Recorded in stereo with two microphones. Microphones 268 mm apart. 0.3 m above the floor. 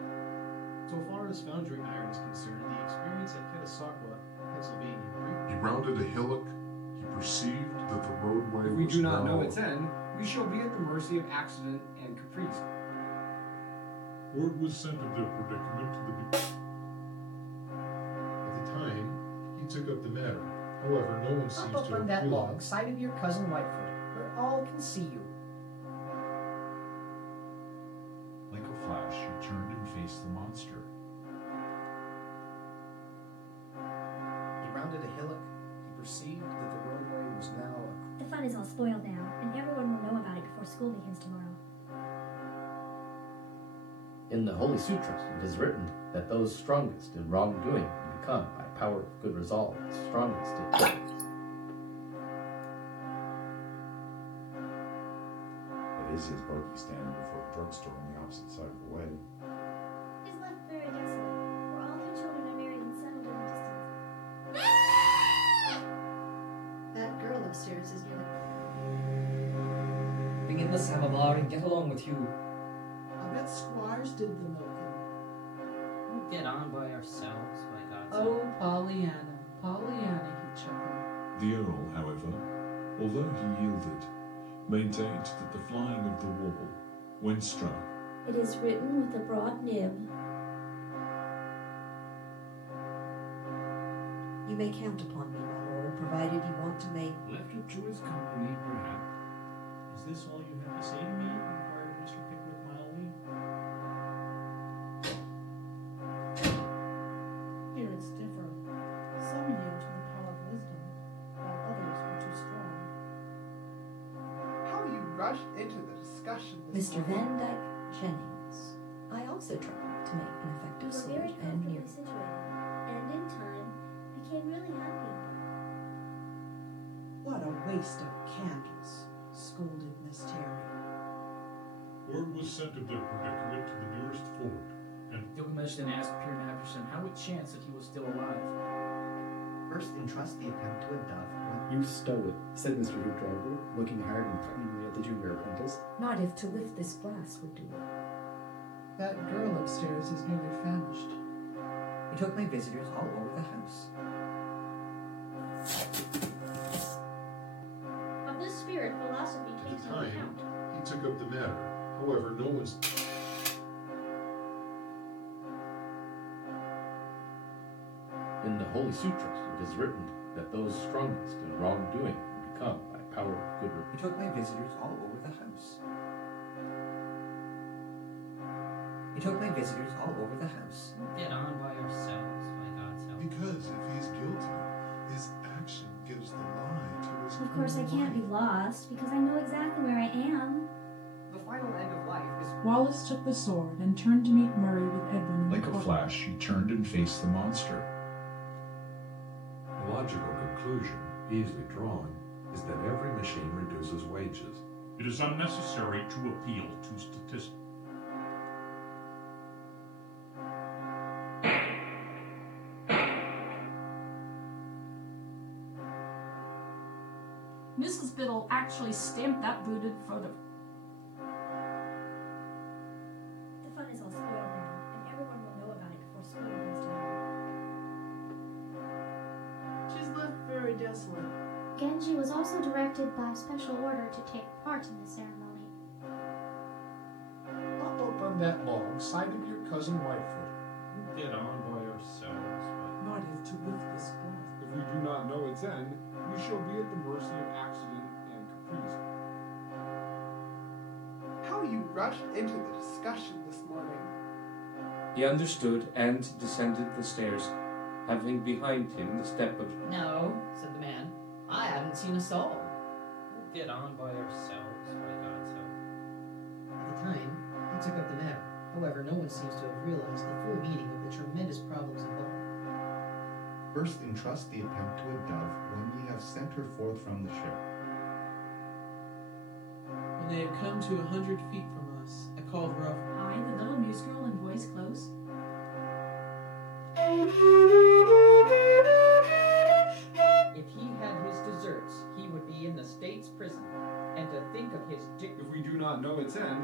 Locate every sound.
0.9 s a man speaking: 20° right (ahead or behind), 2.5 m
5.5 s a man speaking: 30° right (ahead or behind), 2 m
8.6 s a man speaking: 30° right (ahead or behind), 1.8 m
14.3 s a man speaking: 55° right (ahead or behind), 2 m
16.3 s a snare drum: 25° right (ahead or behind), 0.7 m
18.4 s a man speaking: 50° right (ahead or behind), 1.7 m
21.6 s a man speaking: 5° left (ahead or behind), 1.0 m
28.5 s a man speaking: 10° right (ahead or behind), 1.8 m
34.6 s a man speaking: 20° right (ahead or behind), 0.9 m
38.2 s a woman speaking: 35° right (ahead or behind), 1.4 m
44.3 s a man speaking: 15° left (ahead or behind), 0.9 m
50.7 s dripping: 35° left (ahead or behind), 0.8 m
56.0 s a man speaking: 30° left (ahead or behind), 1.0 m
60.2 s a woman speaking: 25° right (ahead or behind), 1.9 m
64.5 s a scream: 60° right (ahead or behind), 1.9 m
66.9 s a woman speaking: 55° right (ahead or behind), 1.9 m
68.3 s a microwave: 50° right (ahead or behind), 1.0 m
70.5 s a man speaking: 30° left (ahead or behind), 1.2 m
73.2 s a woman speaking: 55° right (ahead or behind), 1.7 m
76.1 s a man speaking: 15° left (ahead or behind), 1.3 m
78.1 s a woman speaking: 15° right (ahead or behind), 1.2 m
81.3 s a man speaking: 25° right (ahead or behind), 1.1 m
88.3 s a woman speaking: 20° left (ahead or behind), 0.9 m
94.5 s a woman speaking: 20° right (ahead or behind), 1.2 m
97.2 s a man speaking: 30° right (ahead or behind), 2 m
99.9 s a man speaking: 45° right (ahead or behind), 1.8 m
105.0 s a microwave: 50° right (ahead or behind), 1.6 m
107.8 s a woman speaking: 25° left (ahead or behind), 1.0 m
114.7 s a woman speaking: 5° right (ahead or behind), 1.3 m
116.7 s a woman speaking: 15° left (ahead or behind), 1.2 m
120.8 s a woman speaking: 30° left (ahead or behind), 1.3 m
127.2 s a woman speaking: 15° right (ahead or behind), 1.6 m
132.1 s a man speaking: 50° right (ahead or behind), 2.5 m
135.3 s a man speaking: 15° left (ahead or behind), 1.2 m
139.7 s a man speaking: 50° right (ahead or behind), 2 m
141.7 s a man speaking: 20° left (ahead or behind), 1.0 m
146.0 s a woman speaking: 5° left (ahead or behind), 1.2 m
149.0 s a woman speaking: 10° right (ahead or behind), 1.1 m
152.1 s a man speaking: 5° right (ahead or behind), 0.9 m
155.4 s tape being pulled: 20° left (ahead or behind), 0.5 m
158.3 s a woman speaking: 5° right (ahead or behind), 1.1 m
159.6 s a man speaking: 15° right (ahead or behind), 2 m
162.8 s a camera shutter: 45° right (ahead or behind), 2 m
168.4 s a man speaking: 20° right (ahead or behind), 1.7 m
173.9 s a man speaking: 10° left (ahead or behind), 1.2 m
179.2 s a man speaking: 25° right (ahead or behind), 1.2 m
180.9 s a man speaking: 45° right (ahead or behind), 1.9 m
183.2 s a man speaking: 25° right (ahead or behind), 1.3 m
187.4 s a woman speaking: 35° right (ahead or behind), 1.5 m
191.3 s a man speaking: 20° right (ahead or behind), 1.9 m
192.6 s a woman speaking: 10° right (ahead or behind), 1.5 m
195.5 s a man speaking: 5° right (ahead or behind), 0.9 m
199.8 s a man speaking: 10° right (ahead or behind), 1.1 m
205.0 s a man speaking: 45° right (ahead or behind), 1.9 m
211.4 s a gunshot: 40° right (ahead or behind), 1.1 m
217.8 s a woman speaking: 10° right (ahead or behind), 1.6 m
223.6 s a woman speaking: 45° right (ahead or behind), 1.8 m
229.9 s a woman speaking: 50° right (ahead or behind), 2.5 m
231.8 s a woman speaking: 15° right (ahead or behind), 1.7 m
237.8 s a man speaking: 20° right (ahead or behind), 1.2 m
240.9 s a man speaking: 35° right (ahead or behind), 1.4 m
243.0 s a woman speaking: 50° right (ahead or behind), 2.5 m
244.6 s a man speaking: 20° right (ahead or behind), 0.9 m
251.4 s a woman speaking: centre (ahead or behind), 1.1 m
255.2 s a man speaking: 20° left (ahead or behind), 0.9 m
259.8 s a man speaking: 25° right (ahead or behind), 1.1 m
263.3 s a man speaking: 5° right (ahead or behind), 1.3 m
266.8 s a man speaking: 25° right (ahead or behind), 1.6 m
273.7 s a man speaking: 40° right (ahead or behind), 1.9 m
280.2 s a woman speaking: 20° left (ahead or behind), 1.1 m
283.1 s a woman speaking: 45° right (ahead or behind), 2.0 m
287.0 s a flute: 40° left (ahead or behind), 0.6 m
290.5 s a woman speaking: 20° right (ahead or behind), 1.1 m
295.4 s a man speaking: 60° right (ahead or behind), 1.9 m